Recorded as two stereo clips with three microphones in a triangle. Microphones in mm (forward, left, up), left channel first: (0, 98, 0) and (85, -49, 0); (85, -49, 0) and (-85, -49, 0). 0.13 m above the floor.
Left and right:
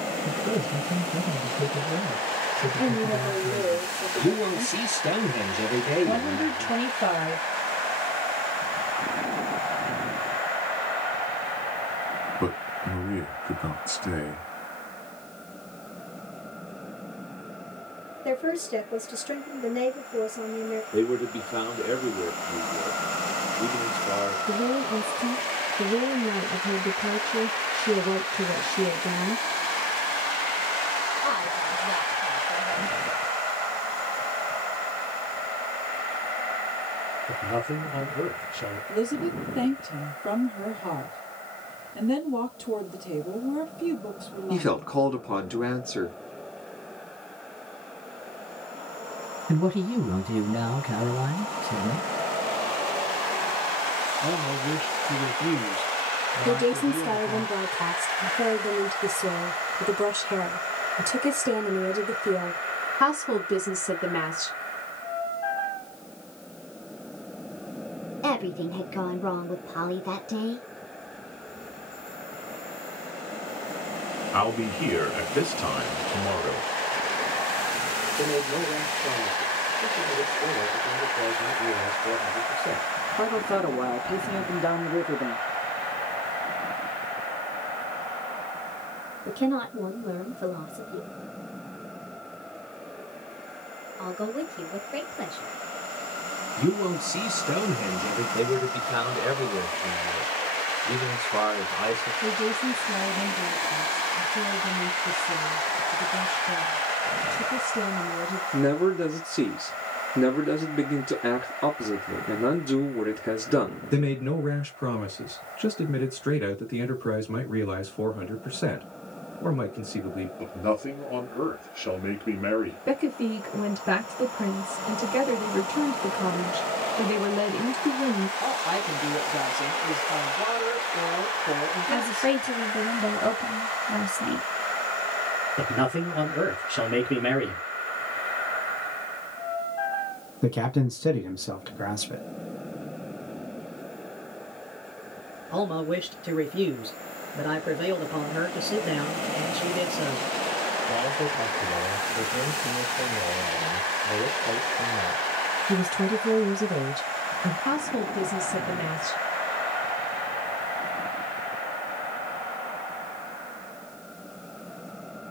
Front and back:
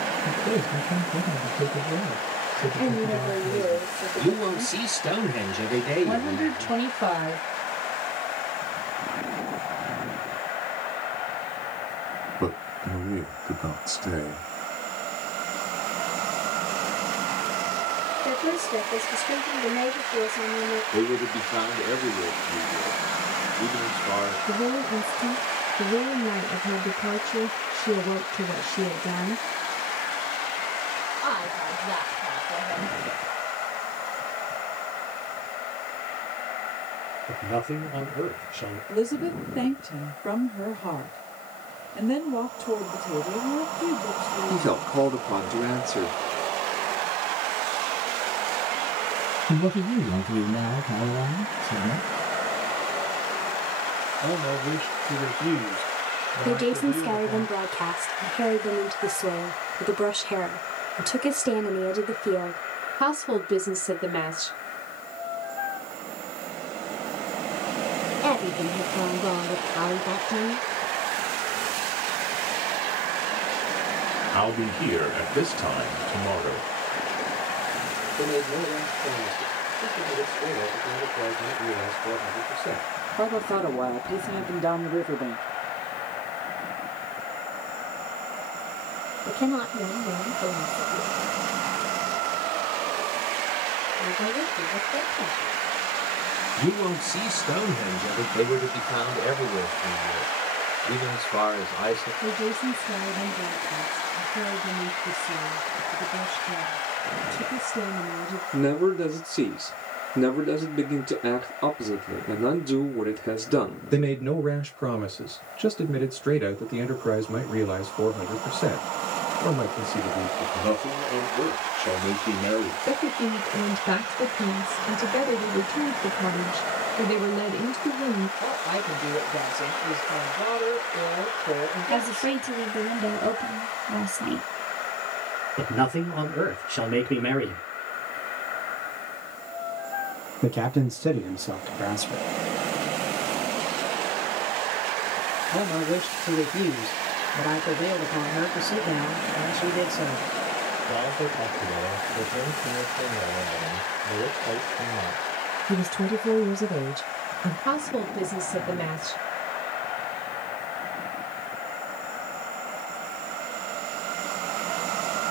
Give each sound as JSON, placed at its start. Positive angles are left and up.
{"t": 0.2, "sound": "a man speaking", "azimuth_deg": -15, "distance_m": 1.2}
{"t": 2.8, "sound": "a woman speaking", "azimuth_deg": 65, "distance_m": 2.0}
{"t": 4.2, "sound": "a man speaking", "azimuth_deg": 90, "distance_m": 2.0}
{"t": 6.0, "sound": "a woman speaking", "azimuth_deg": 100, "distance_m": 2.0}
{"t": 12.4, "sound": "a man speaking", "azimuth_deg": 175, "distance_m": 1.3}
{"t": 18.2, "sound": "a woman speaking", "azimuth_deg": 160, "distance_m": 2.0}
{"t": 20.9, "sound": "a man speaking", "azimuth_deg": 150, "distance_m": 1.5}
{"t": 24.5, "sound": "a woman speaking", "azimuth_deg": -40, "distance_m": 1.4}
{"t": 31.2, "sound": "a woman speaking", "azimuth_deg": 100, "distance_m": 1.7}
{"t": 37.3, "sound": "a man speaking", "azimuth_deg": 165, "distance_m": 1.9}
{"t": 38.9, "sound": "a woman speaking", "azimuth_deg": 65, "distance_m": 2.0}
{"t": 44.5, "sound": "a woman speaking", "azimuth_deg": -170, "distance_m": 1.2}
{"t": 49.5, "sound": "a man speaking", "azimuth_deg": 15, "distance_m": 2.0}
{"t": 54.2, "sound": "a man speaking", "azimuth_deg": 60, "distance_m": 1.1}
{"t": 56.5, "sound": "a woman speaking", "azimuth_deg": -100, "distance_m": 1.0}
{"t": 63.0, "sound": "a woman speaking", "azimuth_deg": 180, "distance_m": 1.4}
{"t": 68.2, "sound": "a woman speaking", "azimuth_deg": 75, "distance_m": 1.1}
{"t": 74.3, "sound": "a man speaking", "azimuth_deg": -175, "distance_m": 1.8}
{"t": 78.2, "sound": "a man speaking", "azimuth_deg": -175, "distance_m": 1.7}
{"t": 83.2, "sound": "a man speaking", "azimuth_deg": -165, "distance_m": 1.3}
{"t": 89.2, "sound": "a woman speaking", "azimuth_deg": -115, "distance_m": 1.4}
{"t": 94.0, "sound": "a woman speaking", "azimuth_deg": 20, "distance_m": 1.9}
{"t": 96.6, "sound": "a man speaking", "azimuth_deg": -35, "distance_m": 1.0}
{"t": 98.3, "sound": "a man speaking", "azimuth_deg": -10, "distance_m": 1.1}
{"t": 102.2, "sound": "a woman speaking", "azimuth_deg": 160, "distance_m": 2.5}
{"t": 108.5, "sound": "a man speaking", "azimuth_deg": -175, "distance_m": 1.2}
{"t": 113.9, "sound": "a man speaking", "azimuth_deg": 75, "distance_m": 1.7}
{"t": 120.4, "sound": "a man speaking", "azimuth_deg": 170, "distance_m": 1.4}
{"t": 122.9, "sound": "a woman speaking", "azimuth_deg": -20, "distance_m": 1.1}
{"t": 128.4, "sound": "a woman speaking", "azimuth_deg": 20, "distance_m": 1.5}
{"t": 131.9, "sound": "a woman speaking", "azimuth_deg": -160, "distance_m": 1.5}
{"t": 135.6, "sound": "a man speaking", "azimuth_deg": -125, "distance_m": 1.4}
{"t": 140.4, "sound": "a man speaking", "azimuth_deg": 140, "distance_m": 1.1}
{"t": 145.5, "sound": "a man speaking", "azimuth_deg": -135, "distance_m": 1.6}
{"t": 150.9, "sound": "a man speaking", "azimuth_deg": 145, "distance_m": 2.0}
{"t": 155.7, "sound": "a woman speaking", "azimuth_deg": -35, "distance_m": 1.3}
{"t": 157.7, "sound": "a woman speaking", "azimuth_deg": 125, "distance_m": 2.0}